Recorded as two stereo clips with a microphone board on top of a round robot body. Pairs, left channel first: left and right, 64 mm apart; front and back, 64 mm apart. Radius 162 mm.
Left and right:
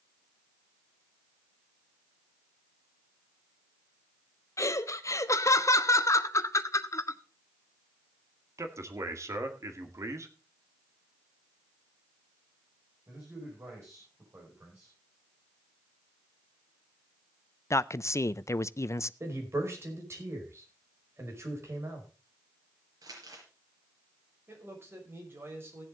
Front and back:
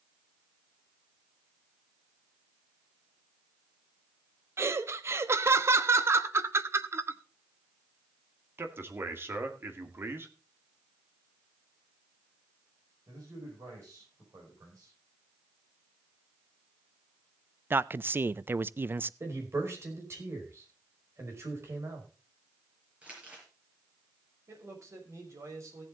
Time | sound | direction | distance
4.6 | laughter | 130° left | 1.2 m
8.6 | a man speaking | 130° right | 2 m
13.1 | a man speaking | 140° right | 5.5 m
17.7 | a man speaking | 125° left | 0.6 m
19.2 | a man speaking | 135° right | 5 m
23.0 | crumpling | 110° right | 5.5 m
24.5 | a man speaking | 140° right | 5.5 m